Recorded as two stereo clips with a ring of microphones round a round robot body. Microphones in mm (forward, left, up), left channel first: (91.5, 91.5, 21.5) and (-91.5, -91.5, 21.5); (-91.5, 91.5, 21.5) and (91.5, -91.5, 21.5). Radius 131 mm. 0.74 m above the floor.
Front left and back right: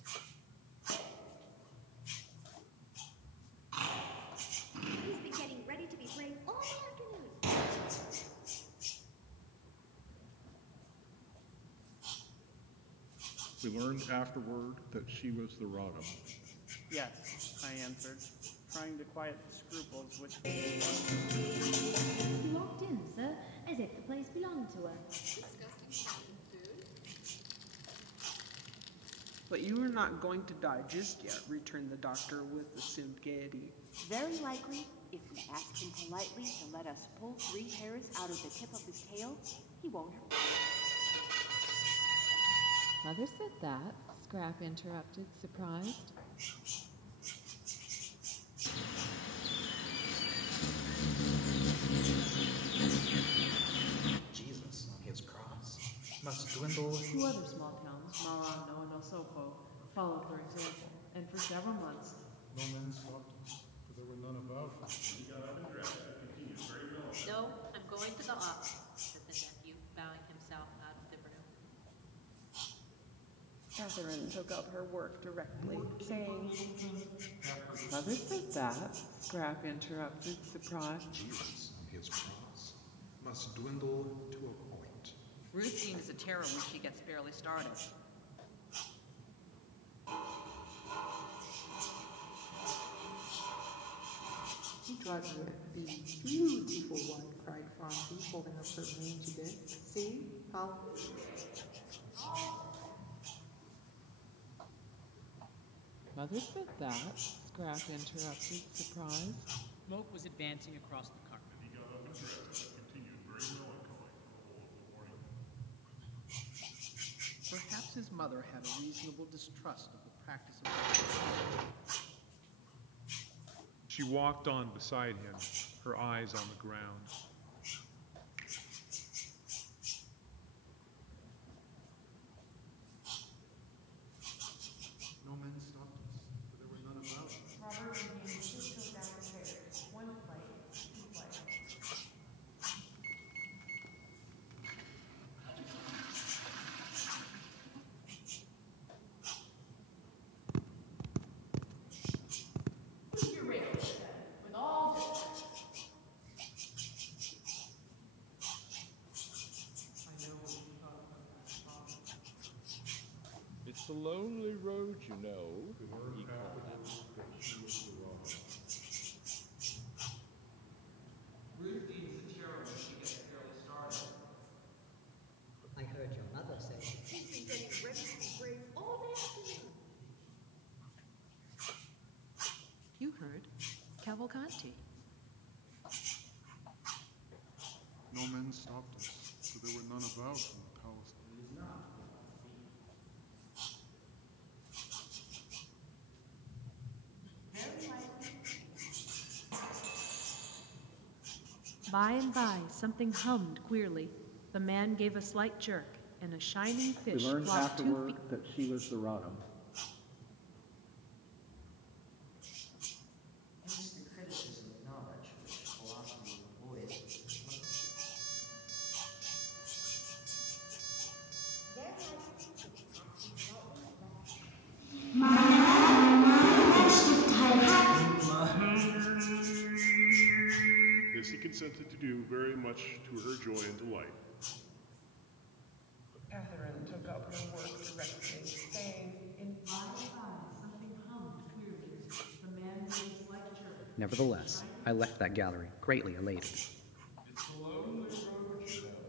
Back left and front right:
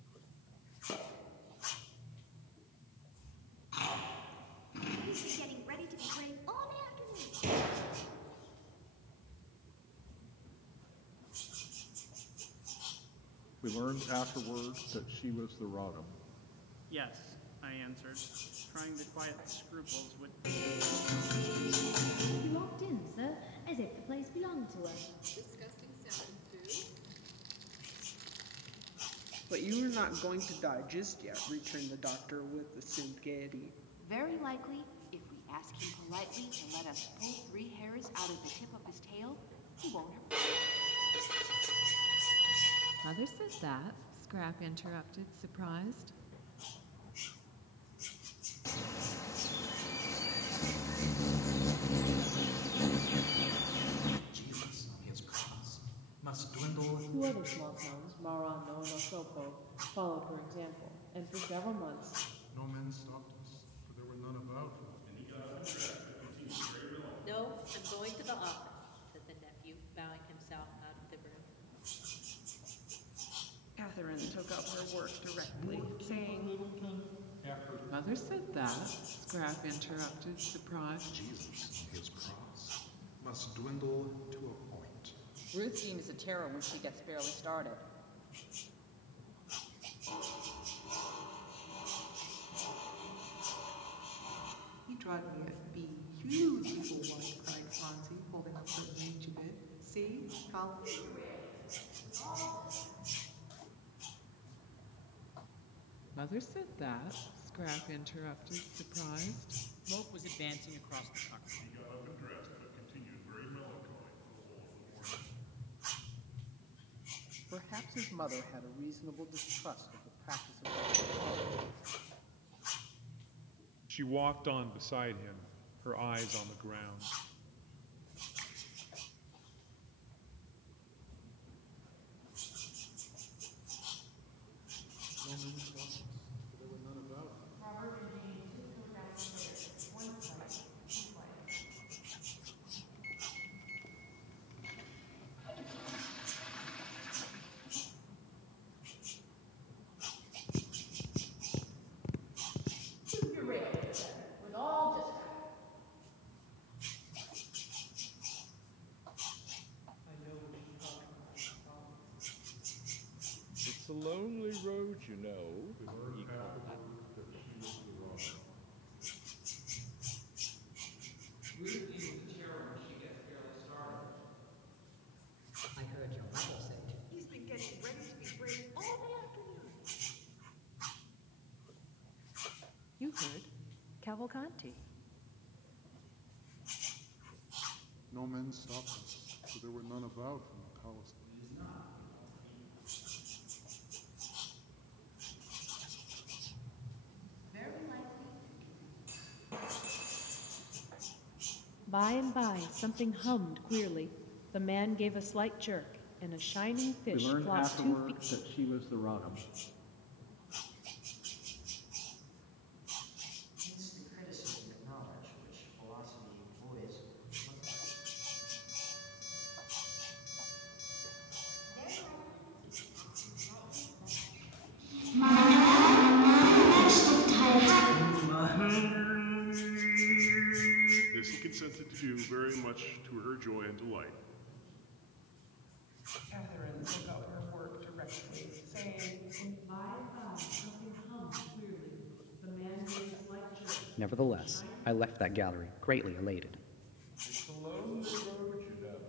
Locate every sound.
0.9 s a pop: 55° left, 3.5 m
3.7 s chewing: 170° right, 5.5 m
5.1 s a woman speaking: 75° right, 2.0 m
7.4 s a gunshot: 105° right, 4 m
13.6 s a man speaking: 160° right, 0.9 m
16.9 s a man speaking: 35° right, 1.2 m
20.4 s a guitar: 105° left, 4 m
22.4 s a woman speaking: straight behind, 1.2 m
25.4 s crumpling: 10° left, 1.8 m
29.5 s a woman speaking: 100° right, 1.0 m
34.0 s a woman speaking: 125° left, 1.3 m
40.3 s a violin: 130° right, 2.5 m
43.0 s a woman speaking: 65° right, 0.7 m
48.6 s a bird: 60° left, 1.0 m
54.3 s a man speaking: 135° left, 3.5 m
57.1 s a woman speaking: 20° left, 1.3 m
62.5 s a man speaking: 110° left, 3 m
65.0 s a man speaking: 55° right, 8.5 m
67.2 s a woman speaking: 165° right, 2 m
73.8 s a woman speaking: 150° left, 1.4 m
75.5 s a man speaking: 65° left, 5 m
77.9 s a woman speaking: 35° right, 1.6 m
81.1 s a man speaking: 90° left, 2.5 m
85.5 s a woman speaking: 25° left, 1.4 m
90.1 s dishes clattering: 155° right, 3 m
94.9 s a woman speaking: 30° right, 2 m
100.8 s a woman speaking: 130° right, 6.5 m
106.2 s a woman speaking: 165° left, 0.9 m
109.9 s a man speaking: 90° left, 0.8 m
111.5 s a man speaking: 175° right, 5 m
117.5 s a man speaking: 120° right, 1.1 m
120.7 s a sliding door: 110° right, 0.6 m
123.9 s a man speaking: 95° right, 0.7 m
128.4 s a finger snap: straight behind, 3 m
135.2 s a man speaking: 115° right, 2.5 m
137.6 s a woman speaking: 40° right, 5.5 m
141.4 s a microwave: 160° right, 1.7 m
145.4 s a toilet flushing: 140° right, 1.4 m
150.5 s tapping: 160° right, 0.6 m
153.1 s a woman speaking: 35° left, 5 m
160.1 s a woman speaking: 165° right, 4 m
163.7 s a man speaking: 85° right, 0.5 m
165.8 s a man speaking: 90° right, 2.5 m
171.6 s a woman speaking: 115° right, 9 m
175.8 s a man speaking: 10° right, 2.5 m
177.1 s a woman speaking: 170° left, 3 m
183.0 s a woman speaking: 145° right, 0.8 m
188.1 s a man speaking: 120° right, 1.2 m
191.2 s a man speaking: 55° right, 9.5 m
197.4 s a woman speaking: 95° right, 5 m
199.1 s a clunk: 125° right, 5 m
201.9 s a woman speaking: 165° right, 0.8 m
207.1 s a man speaking: 140° left, 1.1 m
213.6 s a man speaking: 45° right, 6.5 m
217.6 s an alarm clock: 160° right, 8.5 m
221.7 s a woman speaking: 55° right, 3.5 m
224.2 s a cupboard door: 35° right, 5.5 m
227.9 s singing: 140° right, 3 m
231.1 s a man speaking: 80° right, 1.3 m
236.3 s a woman speaking: 130° left, 4 m
239.6 s a woman speaking: 160° right, 8.5 m
244.0 s a man speaking: 85° left, 0.6 m
247.2 s a man speaking: 35° left, 5.5 m